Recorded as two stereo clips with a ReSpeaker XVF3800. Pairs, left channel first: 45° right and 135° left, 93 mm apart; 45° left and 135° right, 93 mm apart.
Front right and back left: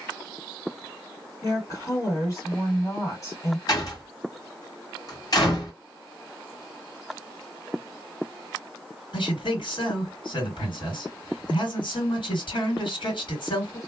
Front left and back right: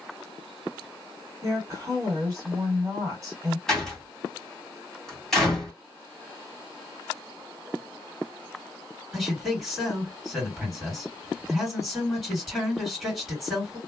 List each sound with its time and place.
1.4 s a woman speaking: 90° right, 1.5 m
3.7 s a door slam: 40° right, 1.5 m
9.1 s a man speaking: 45° right, 2 m